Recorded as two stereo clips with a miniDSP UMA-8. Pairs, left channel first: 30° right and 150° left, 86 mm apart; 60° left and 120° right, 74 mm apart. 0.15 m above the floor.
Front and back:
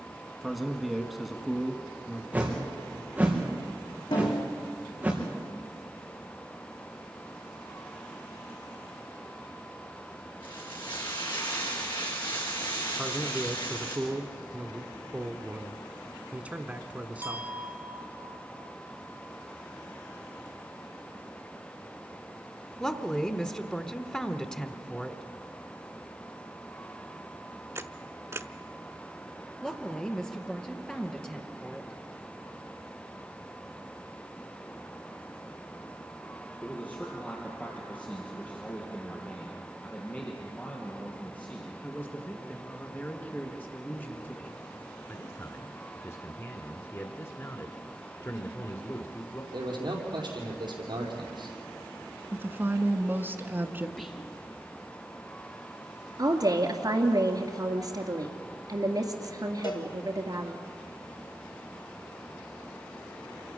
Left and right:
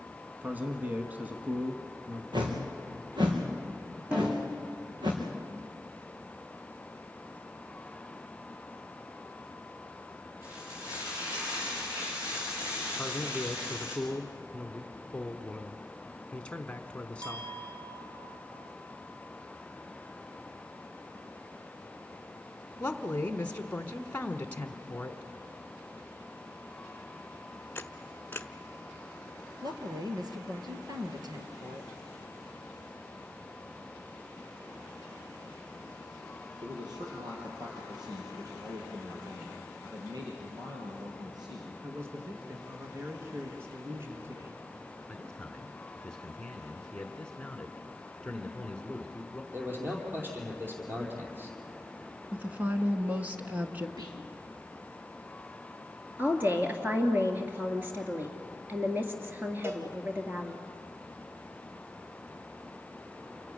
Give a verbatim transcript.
thousand years as a cool, not thousand years as a cool, old woman. He turned back toward the south. Luckily, Mister Thornton found a tent for it. Luckily, Mister Thornton found a tent for it. There was a certain lack of practical sense which has always been my game. I had made it my own ultimate secret. I was the victim of a very curious illusion today. By this time, his companions he had dismounted, turning the ponies loose. There was no question that this was our tents. With the final, most abject. All day, a fine rain had fallen steadily, and the mists hung heavy over the valley.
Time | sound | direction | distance
0.4 | a man speaking | 120° right | 1.2 m
2.3 | a whoosh | 135° right | 4 m
4.1 | a snare drum | 45° right | 5.5 m
10.4 | frying | 65° right | 6.5 m
13.0 | a man speaking | 110° left | 1.1 m
17.2 | a clink | 150° right | 2.5 m
22.8 | a woman speaking | 35° left | 1.1 m
27.8 | a camera shutter | 110° left | 0.7 m
29.6 | a woman speaking | 110° right | 2.5 m
36.6 | a man speaking | 100° right | 4 m
41.8 | a man speaking | 85° right | 2 m
45.1 | a man speaking | 10° right | 1.5 m
49.5 | a man speaking | straight behind | 5 m
52.3 | a woman speaking | 165° right | 1.2 m
54.0 | whispering | 115° right | 3 m
56.2 | a woman speaking | straight behind | 2.0 m
59.6 | a cowbell | 65° right | 2 m